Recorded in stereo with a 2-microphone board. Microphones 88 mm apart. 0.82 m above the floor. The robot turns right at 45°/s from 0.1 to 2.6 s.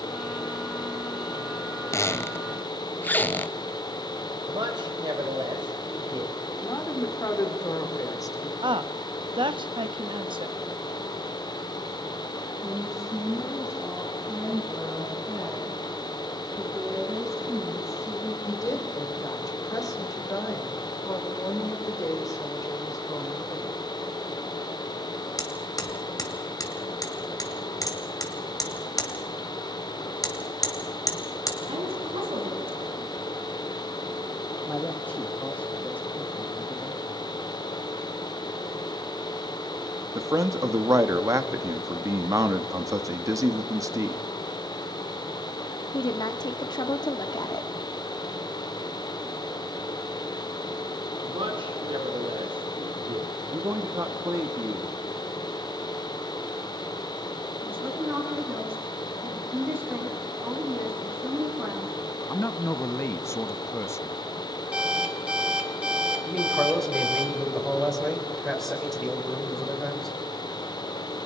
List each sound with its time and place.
1.9 s a squeak: 30° left (ahead or behind), 0.7 m; by 3.5 s 20° left (ahead or behind), 0.7 m
4.5 s a man speaking: 50° right (ahead or behind), 3.5 m
6.6 s a woman speaking: 40° left (ahead or behind), 2.5 m
8.6 s a woman speaking: 60° right (ahead or behind), 0.9 m
12.6 s a woman speaking: 10° right (ahead or behind), 10 m
18.4 s a woman speaking: 35° left (ahead or behind), 3.5 m
25.4 s hammering: 40° left (ahead or behind), 2.5 m
31.7 s a woman speaking: 80° right, 9 m
34.6 s a man speaking: 15° left (ahead or behind), 1.5 m
40.1 s a man speaking: 35° right (ahead or behind), 1.1 m
45.9 s a woman speaking: 50° left (ahead or behind), 1.3 m
51.3 s a man speaking: 60° right (ahead or behind), 2.5 m
53.5 s a man speaking: 35° right (ahead or behind), 1.3 m
57.6 s a woman speaking: 25° right (ahead or behind), 8 m
62.3 s a man speaking: 30° left (ahead or behind), 0.8 m
64.7 s an alarm clock: 10° right (ahead or behind), 2.5 m
66.2 s a man speaking: 5° left (ahead or behind), 4.5 m